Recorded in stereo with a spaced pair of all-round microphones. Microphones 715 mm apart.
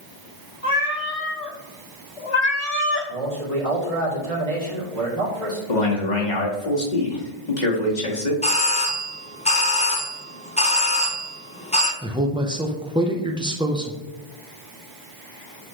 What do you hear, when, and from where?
0.6 s a cat meowing: 50° left (ahead or behind), 1.4 m; by 3.1 s 10° left (ahead or behind), 0.8 m
3.1 s a man speaking: 60° right (ahead or behind), 2.5 m
5.7 s a man speaking: 80° left, 1.7 m
8.4 s a doorbell: 10° left (ahead or behind), 0.9 m
12.0 s a man speaking: 5° right (ahead or behind), 0.7 m